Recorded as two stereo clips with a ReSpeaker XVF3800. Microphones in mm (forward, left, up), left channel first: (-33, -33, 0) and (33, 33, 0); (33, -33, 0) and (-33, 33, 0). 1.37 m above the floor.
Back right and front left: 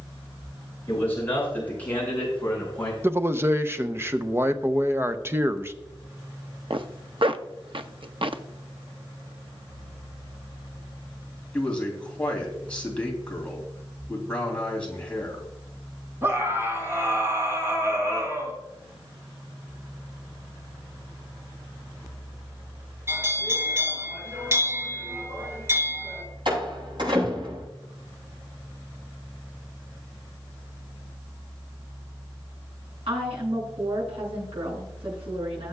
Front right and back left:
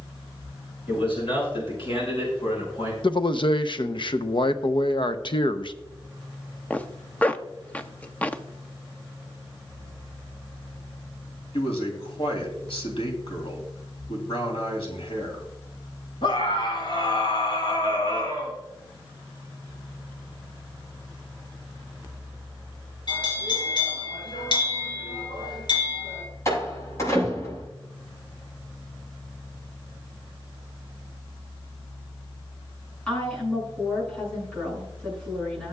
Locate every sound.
0.9 s a man speaking: 65° right, 6.5 m; by 2.9 s 60° right, 5 m
3.0 s a man speaking: 20° right, 0.7 m
6.7 s a zipper: 25° left, 0.6 m
11.5 s a man speaking: 60° right, 3 m
16.2 s a scream: 20° right, 4.5 m
23.1 s a bell: 15° right, 4 m
26.4 s a door slam: 10° left, 7 m
33.1 s a woman speaking: 30° left, 6.5 m